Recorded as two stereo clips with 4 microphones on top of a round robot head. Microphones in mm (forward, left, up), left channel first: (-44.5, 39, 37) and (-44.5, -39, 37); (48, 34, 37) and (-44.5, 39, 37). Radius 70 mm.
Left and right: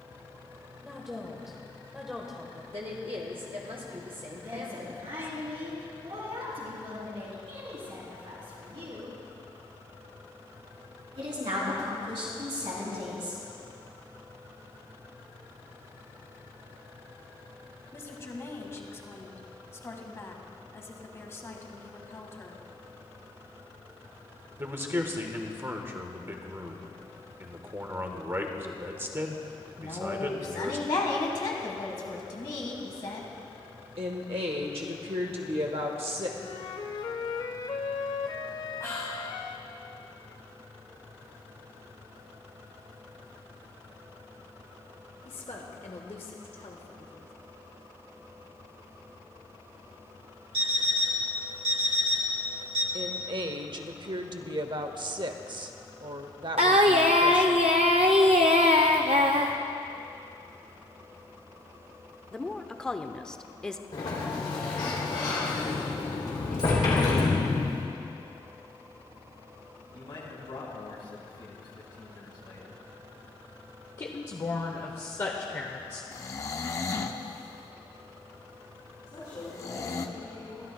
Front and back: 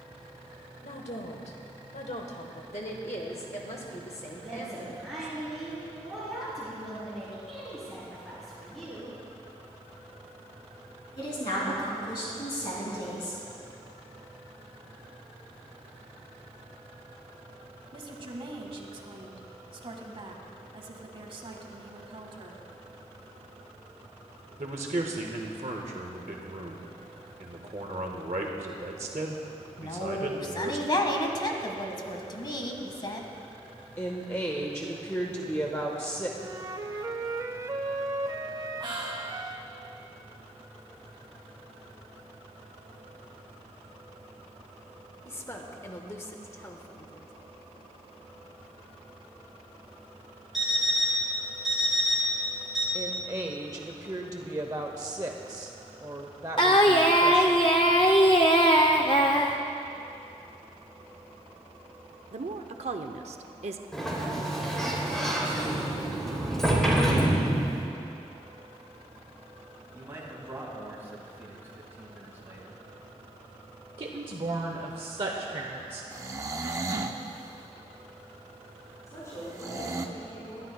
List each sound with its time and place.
0.8 s a woman speaking: 5° right, 1.2 m
2.7 s a woman speaking: 45° right, 1.4 m
4.3 s a woman speaking: 95° right, 3.5 m
11.2 s a woman speaking: 55° right, 3 m
17.9 s a woman speaking: 145° left, 1.8 m
24.6 s a man speaking: 150° right, 1.2 m
29.8 s a woman speaking: 40° left, 1.6 m
34.0 s a woman speaking: 75° right, 1.1 m
36.4 s a flute: 125° left, 0.8 m
38.8 s whispering: 140° left, 1.9 m
45.2 s a woman speaking: 55° left, 1.2 m
50.5 s an alarm clock: 95° right, 2.5 m
52.9 s a woman speaking: 120° right, 0.8 m
56.6 s singing: 60° right, 0.5 m
62.3 s a woman speaking: 170° left, 0.6 m
63.9 s a sliding door: 80° left, 2.5 m
69.9 s a man speaking: 110° left, 2 m
74.0 s a woman speaking: 145° left, 0.9 m
76.1 s snoring: 130° left, 0.6 m
79.1 s a woman speaking: 50° left, 4.5 m